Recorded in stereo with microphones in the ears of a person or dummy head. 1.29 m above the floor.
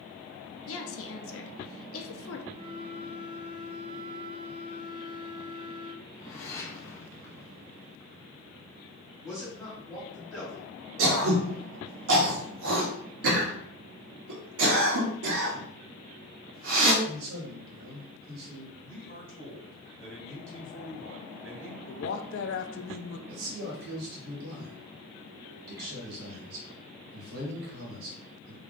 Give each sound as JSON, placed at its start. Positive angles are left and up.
{"t": 0.7, "sound": "a woman speaking", "side_deg": 65, "distance_m": 0.9}
{"t": 2.5, "sound": "a flute", "side_deg": -35, "distance_m": 1.0}
{"t": 6.0, "sound": "a whoosh", "side_deg": 15, "distance_m": 1.0}
{"t": 9.2, "sound": "a man speaking", "side_deg": 10, "distance_m": 2.0}
{"t": 11.0, "sound": "throat clearing", "side_deg": -75, "distance_m": 1.5}
{"t": 17.0, "sound": "a man speaking", "side_deg": -60, "distance_m": 2.0}
{"t": 18.8, "sound": "a man speaking", "side_deg": -65, "distance_m": 2.5}
{"t": 21.9, "sound": "a man speaking", "side_deg": 60, "distance_m": 0.6}
{"t": 23.3, "sound": "a man speaking", "side_deg": -60, "distance_m": 2.5}